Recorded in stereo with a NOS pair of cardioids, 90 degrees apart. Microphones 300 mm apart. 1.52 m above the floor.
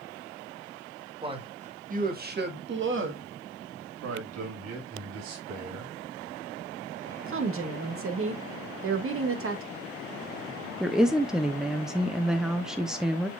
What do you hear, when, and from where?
1.2 s a man speaking: 15° right, 2.5 m; by 5.9 s 70° right, 4 m
7.3 s a woman speaking: 45° right, 2 m
10.8 s a woman speaking: straight ahead, 0.8 m